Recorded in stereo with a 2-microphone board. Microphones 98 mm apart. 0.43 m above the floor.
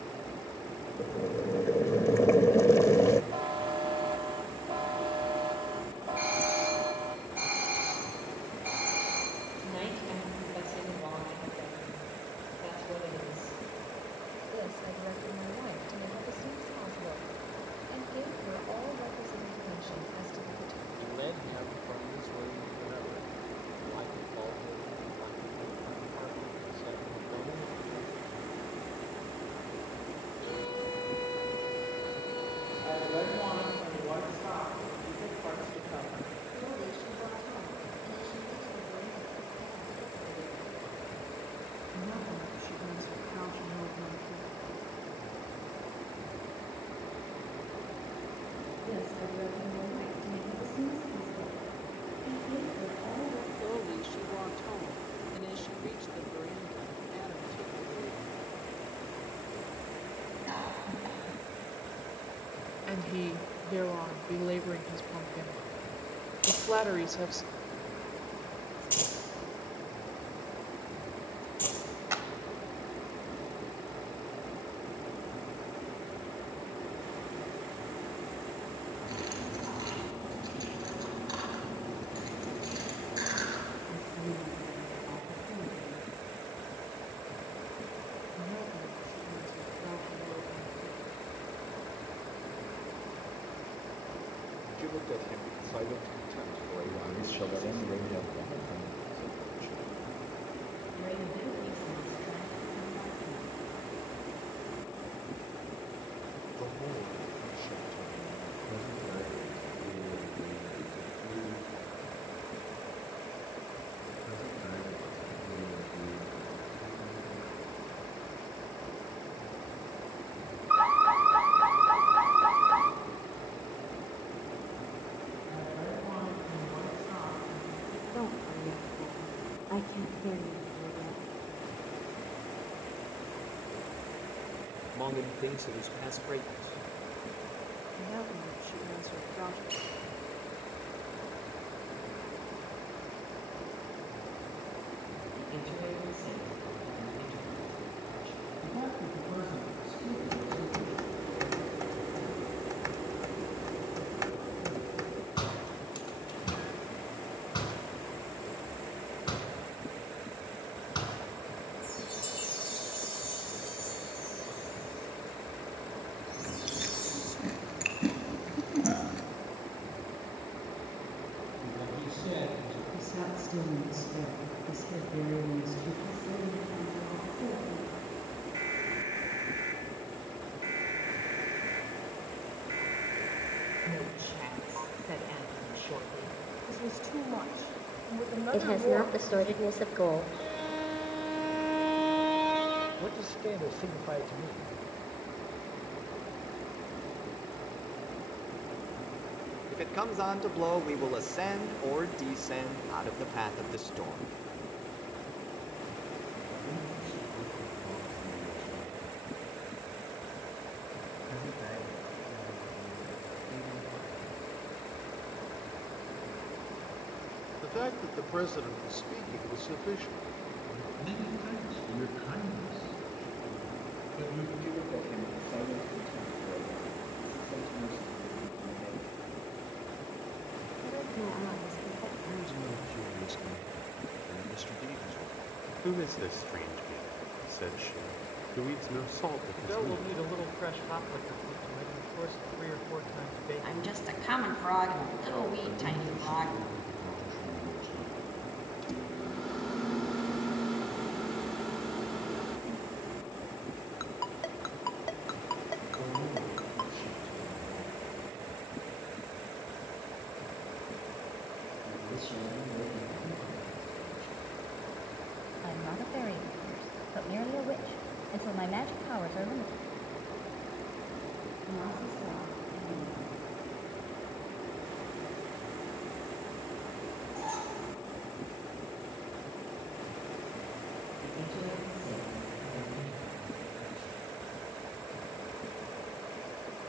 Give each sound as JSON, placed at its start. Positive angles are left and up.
{"t": 1.0, "sound": "boiling", "side_deg": 30, "distance_m": 0.5}
{"t": 3.3, "sound": "a buzzer", "side_deg": -55, "distance_m": 0.6}
{"t": 6.2, "sound": "a doorbell", "side_deg": -20, "distance_m": 3.5}
{"t": 9.6, "sound": "a woman speaking", "side_deg": -15, "distance_m": 10.0}
{"t": 14.5, "sound": "a woman speaking", "side_deg": -50, "distance_m": 2.0}
{"t": 21.0, "sound": "a man speaking", "side_deg": -45, "distance_m": 1.2}
{"t": 30.4, "sound": "a violin", "side_deg": 50, "distance_m": 2.0}
{"t": 32.8, "sound": "a woman speaking", "side_deg": -20, "distance_m": 10.0}
{"t": 36.5, "sound": "a woman speaking", "side_deg": -60, "distance_m": 6.5}
{"t": 41.9, "sound": "a woman speaking", "side_deg": -25, "distance_m": 3.5}
{"t": 48.9, "sound": "a woman speaking", "side_deg": -25, "distance_m": 8.0}
{"t": 53.6, "sound": "a woman speaking", "side_deg": 5, "distance_m": 0.7}
{"t": 60.5, "sound": "a cough", "side_deg": -20, "distance_m": 3.0}
{"t": 62.9, "sound": "a woman speaking", "side_deg": 0, "distance_m": 1.0}
{"t": 66.4, "sound": "crumpling", "side_deg": 20, "distance_m": 3.0}
{"t": 72.1, "sound": "a clap", "side_deg": -30, "distance_m": 1.4}
{"t": 79.0, "sound": "cutlery clinking", "side_deg": -45, "distance_m": 5.0}
{"t": 83.9, "sound": "a woman speaking", "side_deg": -25, "distance_m": 3.5}
{"t": 88.4, "sound": "a woman speaking", "side_deg": -35, "distance_m": 1.5}
{"t": 94.8, "sound": "a man speaking", "side_deg": -15, "distance_m": 1.4}
{"t": 96.9, "sound": "a man speaking", "side_deg": 25, "distance_m": 2.0}
{"t": 101.0, "sound": "a woman speaking", "side_deg": 20, "distance_m": 3.0}
{"t": 106.5, "sound": "a man speaking", "side_deg": 55, "distance_m": 1.5}
{"t": 108.7, "sound": "a man speaking", "side_deg": -55, "distance_m": 9.5}
{"t": 114.2, "sound": "a man speaking", "side_deg": 35, "distance_m": 6.5}
{"t": 120.7, "sound": "an alarm", "side_deg": -20, "distance_m": 0.7}
{"t": 125.5, "sound": "a woman speaking", "side_deg": -35, "distance_m": 5.0}
{"t": 128.1, "sound": "a woman speaking", "side_deg": 25, "distance_m": 0.9}
{"t": 134.9, "sound": "a man speaking", "side_deg": -30, "distance_m": 1.0}
{"t": 138.0, "sound": "a woman speaking", "side_deg": -25, "distance_m": 0.8}
{"t": 139.7, "sound": "a squeak", "side_deg": -85, "distance_m": 7.0}
{"t": 145.4, "sound": "a man speaking", "side_deg": -65, "distance_m": 8.5}
{"t": 148.6, "sound": "a man speaking", "side_deg": -70, "distance_m": 2.5}
{"t": 150.1, "sound": "typing on a keyboard", "side_deg": -35, "distance_m": 0.6}
{"t": 155.4, "sound": "a door slam", "side_deg": 50, "distance_m": 3.5}
{"t": 161.8, "sound": "a chime", "side_deg": 65, "distance_m": 1.4}
{"t": 166.4, "sound": "chewing", "side_deg": -10, "distance_m": 2.5}
{"t": 171.6, "sound": "a man speaking", "side_deg": -55, "distance_m": 7.0}
{"t": 172.9, "sound": "a woman speaking", "side_deg": -35, "distance_m": 8.0}
{"t": 176.0, "sound": "a woman speaking", "side_deg": -40, "distance_m": 6.5}
{"t": 178.5, "sound": "an alarm", "side_deg": -45, "distance_m": 2.0}
{"t": 183.8, "sound": "a woman speaking", "side_deg": -25, "distance_m": 1.7}
{"t": 186.7, "sound": "a woman speaking", "side_deg": -30, "distance_m": 2.0}
{"t": 188.5, "sound": "a woman speaking", "side_deg": 15, "distance_m": 1.1}
{"t": 190.3, "sound": "a violin", "side_deg": 0, "distance_m": 3.5}
{"t": 193.0, "sound": "a man speaking", "side_deg": -10, "distance_m": 1.2}
{"t": 199.7, "sound": "a man speaking", "side_deg": -5, "distance_m": 0.8}
{"t": 206.5, "sound": "a man speaking", "side_deg": -75, "distance_m": 8.5}
{"t": 211.3, "sound": "a man speaking", "side_deg": -25, "distance_m": 3.0}
{"t": 217.6, "sound": "a man speaking", "side_deg": 10, "distance_m": 1.0}
{"t": 220.9, "sound": "a man speaking", "side_deg": -5, "distance_m": 5.5}
{"t": 224.6, "sound": "a man speaking", "side_deg": -15, "distance_m": 6.0}
{"t": 230.8, "sound": "a woman speaking", "side_deg": 25, "distance_m": 1.4}
{"t": 232.2, "sound": "a man speaking", "side_deg": 0, "distance_m": 1.0}
{"t": 235.8, "sound": "a man speaking", "side_deg": 25, "distance_m": 0.8}
{"t": 239.6, "sound": "a man speaking", "side_deg": 20, "distance_m": 1.4}
{"t": 243.6, "sound": "a woman speaking", "side_deg": 5, "distance_m": 3.5}
{"t": 245.6, "sound": "a man speaking", "side_deg": -45, "distance_m": 5.5}
{"t": 248.8, "sound": "a microwave", "side_deg": 5, "distance_m": 0.7}
{"t": 252.7, "sound": "a thud", "side_deg": -85, "distance_m": 6.0}
{"t": 254.0, "sound": "a ringtone", "side_deg": 35, "distance_m": 0.6}
{"t": 255.9, "sound": "a man speaking", "side_deg": -50, "distance_m": 8.0}
{"t": 261.9, "sound": "a man speaking", "side_deg": -60, "distance_m": 5.5}
{"t": 265.6, "sound": "a woman speaking", "side_deg": 20, "distance_m": 2.0}
{"t": 271.7, "sound": "a woman speaking", "side_deg": -15, "distance_m": 8.0}
{"t": 277.3, "sound": "a squeak", "side_deg": -25, "distance_m": 8.5}
{"t": 281.2, "sound": "a man speaking", "side_deg": -60, "distance_m": 7.5}